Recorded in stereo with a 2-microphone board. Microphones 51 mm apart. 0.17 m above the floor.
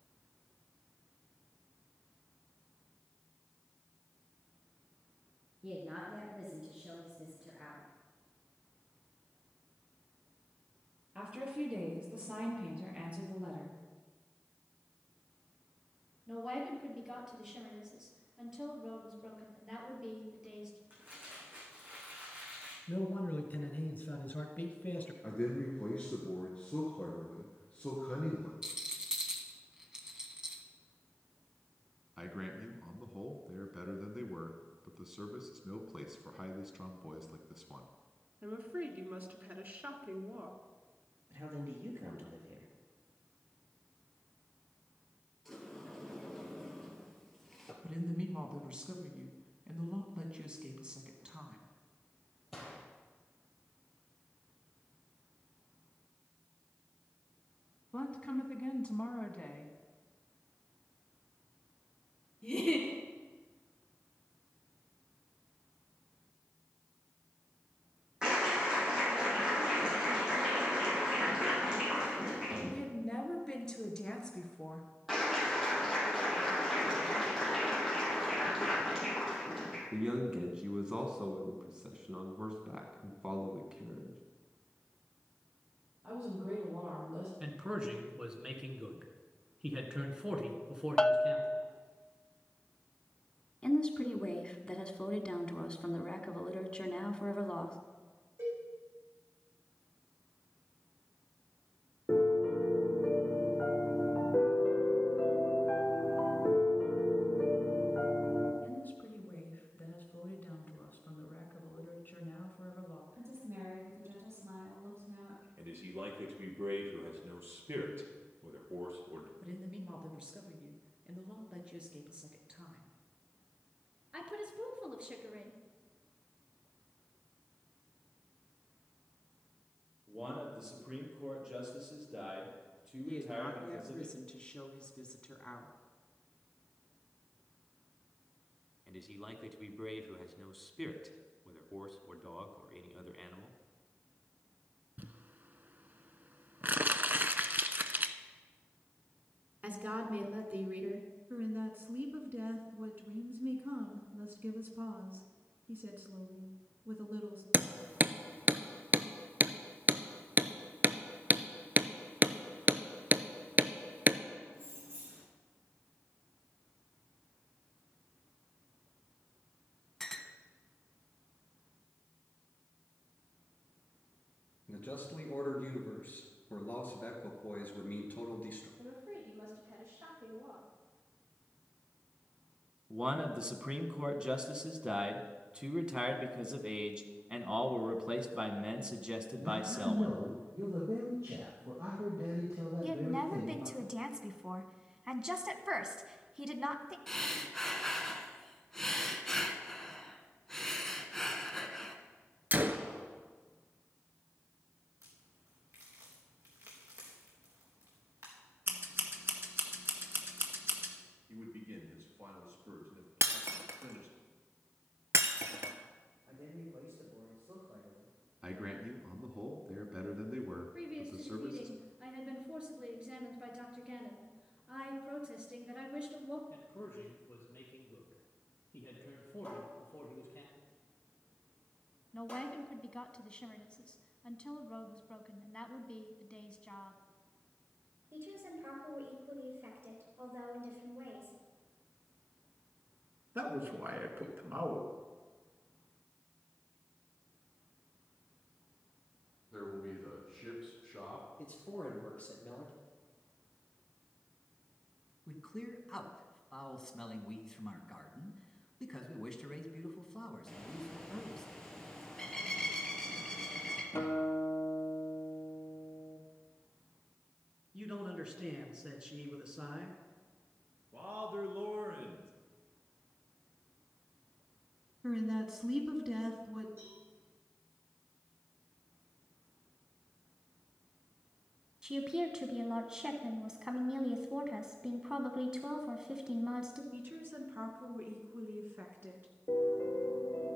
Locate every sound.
5.6 s a woman speaking: 20° right (ahead or behind), 2 m; by 7.8 s 10° right (ahead or behind), 3.5 m
11.2 s a woman speaking: 30° right (ahead or behind), 4.5 m
16.3 s a woman speaking: 15° right (ahead or behind), 4.5 m
20.9 s crumpling: 35° right (ahead or behind), 6.5 m
22.9 s a man speaking: 40° left (ahead or behind), 1.5 m
25.2 s a man speaking: 20° left (ahead or behind), 2 m
28.6 s a rattle: 15° right (ahead or behind), 1.6 m
32.2 s a man speaking: 10° right (ahead or behind), 1.2 m
38.4 s a woman speaking: 40° right (ahead or behind), 1.7 m
41.3 s a man speaking: 65° right (ahead or behind), 3.5 m
45.5 s a sliding door: centre (ahead or behind), 2.5 m
47.8 s a woman speaking: 20° right (ahead or behind), 1.5 m
52.5 s a gunshot: 5° right (ahead or behind), 5.5 m
57.9 s a woman speaking: 25° left (ahead or behind), 1.5 m
62.4 s a giggle: 10° left (ahead or behind), 3 m
68.2 s a clap: 20° right (ahead or behind), 7.5 m
72.7 s a woman speaking: 15° left (ahead or behind), 2.5 m
75.1 s a clap: 5° right (ahead or behind), 5.5 m
79.9 s a man speaking: 20° right (ahead or behind), 1.5 m
86.0 s a woman speaking: 35° right (ahead or behind), 6 m
87.4 s a man speaking: 20° right (ahead or behind), 1.9 m
91.0 s a bell: 15° left (ahead or behind), 0.6 m
93.6 s a woman speaking: 20° left (ahead or behind), 1.3 m
98.4 s a cowbell: 85° right, 7 m
102.1 s a piano: 15° left (ahead or behind), 1.9 m
108.6 s a woman speaking: 40° left (ahead or behind), 1.9 m
113.1 s a woman speaking: 65° right (ahead or behind), 7 m
115.6 s a man speaking: 60° right (ahead or behind), 3 m
119.4 s a woman speaking: 20° right (ahead or behind), 2.5 m
124.1 s a woman speaking: 25° right (ahead or behind), 2.5 m
130.1 s a man speaking: 15° right (ahead or behind), 4 m
133.1 s a woman speaking: 20° left (ahead or behind), 1.2 m
138.9 s a man speaking: centre (ahead or behind), 1.2 m
145.0 s crumpling: 40° right (ahead or behind), 0.6 m
149.6 s a woman speaking: 35° right (ahead or behind), 2.0 m
151.3 s a woman speaking: 45° right (ahead or behind), 1.8 m
157.5 s hammering: 40° right (ahead or behind), 0.6 m
164.5 s keys jangling: 50° right (ahead or behind), 5.5 m
170.0 s a clink: 5° left (ahead or behind), 1.0 m
174.7 s a man speaking: 30° left (ahead or behind), 2.5 m
178.8 s a woman speaking: 75° right (ahead or behind), 6.5 m
182.9 s a man speaking: 20° right (ahead or behind), 1.3 m
189.4 s a man speaking: 70° right (ahead or behind), 3.5 m
192.8 s a woman speaking: 15° right (ahead or behind), 1.1 m
197.1 s breathing: 5° left (ahead or behind), 1.3 m
202.5 s a gunshot: 40° right (ahead or behind), 1.0 m
205.0 s a crack: 80° right, 5 m
208.7 s scissors: 55° right (ahead or behind), 1.7 m
211.3 s a man speaking: 65° right (ahead or behind), 3.5 m
213.2 s breaking glass: 65° right (ahead or behind), 1.3 m
216.3 s a man speaking: 70° right (ahead or behind), 5.5 m
218.4 s a man speaking: 25° right (ahead or behind), 1.2 m
220.7 s a woman speaking: 20° right (ahead or behind), 3 m
226.5 s a man speaking: 45° left (ahead or behind), 3.5 m
229.4 s a cupboard door: 20° left (ahead or behind), 5.5 m
232.1 s a woman speaking: 20° left (ahead or behind), 1.1 m
238.1 s a woman speaking: 60° right (ahead or behind), 4 m
243.3 s a man speaking: 50° right (ahead or behind), 2.5 m
249.5 s a man speaking: 5° right (ahead or behind), 7 m
251.4 s a man speaking: 25° left (ahead or behind), 4 m
255.3 s a man speaking: 10° left (ahead or behind), 1.5 m
260.5 s a bird: 10° left (ahead or behind), 3 m
263.9 s a guitar: 65° left (ahead or behind), 2.5 m
267.7 s a man speaking: 20° right (ahead or behind), 2.5 m
270.9 s a man speaking: 55° right (ahead or behind), 2.5 m
275.0 s a woman speaking: 15° right (ahead or behind), 1.6 m
276.8 s a cowbell: 50° right (ahead or behind), 7.5 m
281.8 s a woman speaking: 15° right (ahead or behind), 1.0 m
286.9 s a woman speaking: 50° right (ahead or behind), 2 m
289.5 s a piano: 55° left (ahead or behind), 2.5 m